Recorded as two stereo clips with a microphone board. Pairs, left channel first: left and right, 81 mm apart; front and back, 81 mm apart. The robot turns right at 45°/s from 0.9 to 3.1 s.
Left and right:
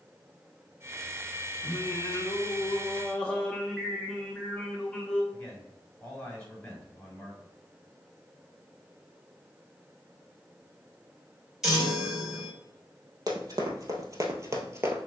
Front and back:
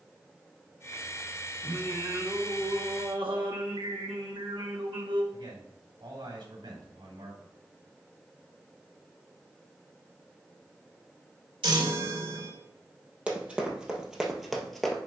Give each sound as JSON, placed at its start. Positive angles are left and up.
{"t": 1.6, "sound": "singing", "azimuth_deg": 100, "distance_m": 1.4}
{"t": 5.3, "sound": "a man speaking", "azimuth_deg": 170, "distance_m": 3.5}
{"t": 11.6, "sound": "a chime", "azimuth_deg": -175, "distance_m": 4.0}
{"t": 13.3, "sound": "running footsteps", "azimuth_deg": -110, "distance_m": 1.9}